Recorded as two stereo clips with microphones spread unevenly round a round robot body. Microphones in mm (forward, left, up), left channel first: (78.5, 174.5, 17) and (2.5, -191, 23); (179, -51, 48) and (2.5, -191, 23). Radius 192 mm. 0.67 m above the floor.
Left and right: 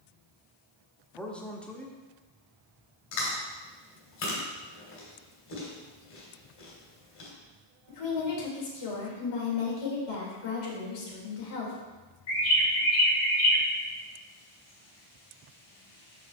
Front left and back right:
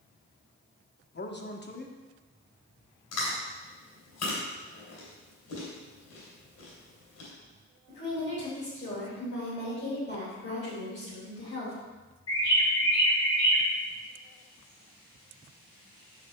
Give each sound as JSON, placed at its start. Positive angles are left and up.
{"t": 1.1, "sound": "a man speaking", "azimuth_deg": -10, "distance_m": 1.3}
{"t": 3.1, "sound": "chewing", "azimuth_deg": 40, "distance_m": 3.0}
{"t": 7.9, "sound": "a woman speaking", "azimuth_deg": 95, "distance_m": 3.0}
{"t": 12.3, "sound": "a bird", "azimuth_deg": 70, "distance_m": 3.0}